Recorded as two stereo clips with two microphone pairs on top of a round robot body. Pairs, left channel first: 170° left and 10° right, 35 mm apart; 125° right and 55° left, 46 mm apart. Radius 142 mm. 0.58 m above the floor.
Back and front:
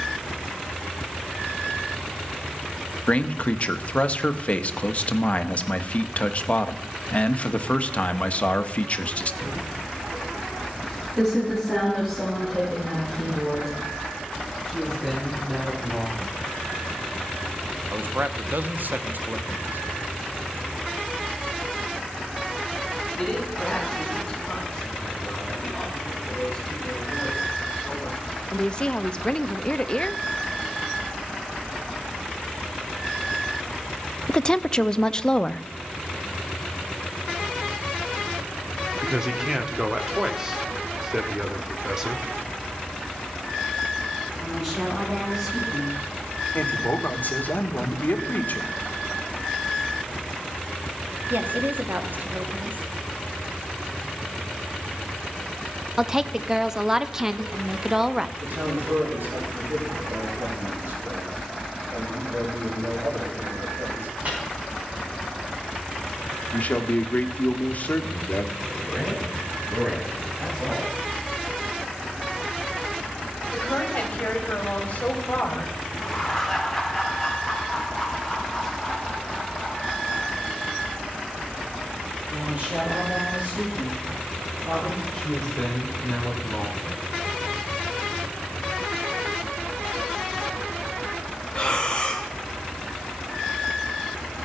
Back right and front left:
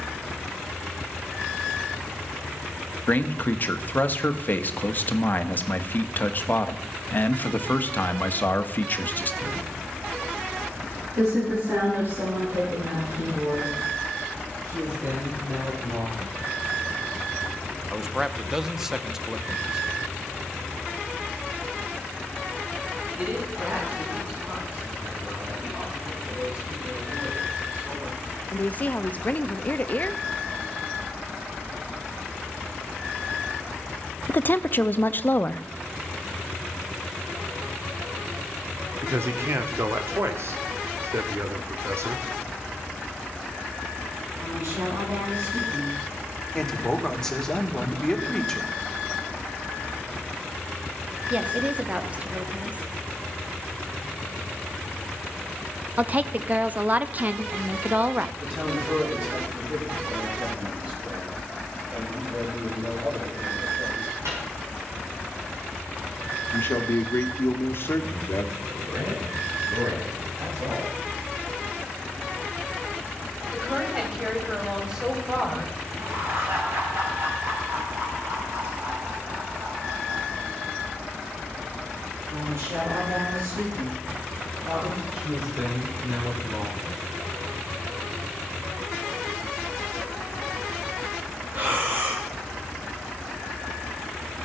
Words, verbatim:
Strange creature thrust her face close to mine as my feet touched bottom, and for the first time I saw her features distinctly. This is the sound of someone taking out a keyboard. She is dead, now ignore. I was wrapped a dozen seconds collecting pieces. It is grass with each part. And do you see how he's grinning from ear to ear? The temperature was much lower. Because he can't go at twice, said the other professor. Michelle Adam speaking. Auntie Bogart says I'm going to be a preacher. Yes, it is about Mister Lopez. I'll take the girls a lot of candy and make it all right. The town authorities have prohibited their gathering this prayer, and there being no other area place. We shall be a great deal more certain of that. Bread? Bread. That's all. The current had carried her along so far. Now shall I now speaking? Father, she is then now with law.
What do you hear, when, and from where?
3.1 s a man speaking: 165° right, 1.1 m
9.4 s typing on a keyboard: 75° left, 8 m
14.6 s a man speaking: 60° left, 9 m
17.9 s a man speaking: 20° right, 0.9 m
23.2 s a man speaking: 95° left, 5.5 m
28.5 s a woman speaking: 160° right, 0.8 m
34.3 s a woman speaking: 145° right, 0.7 m
39.0 s a man speaking: 65° left, 1.7 m
44.4 s a woman speaking: 70° left, 8.5 m
46.5 s a man speaking: 155° left, 1.9 m
51.3 s a woman speaking: 5° left, 1.4 m
56.0 s a woman speaking: 70° left, 0.9 m
58.4 s a man speaking: straight ahead, 5.5 m
64.2 s a microwave: 40° left, 5.5 m
66.5 s a man speaking: 160° right, 1.4 m
68.7 s a man speaking: 70° left, 6 m
73.5 s a woman speaking: 130° left, 3.5 m
76.0 s laughter: 85° left, 4 m
82.3 s a woman speaking: 40° left, 8.5 m
85.1 s a man speaking: 95° left, 3.5 m
91.5 s breathing: 105° left, 1.8 m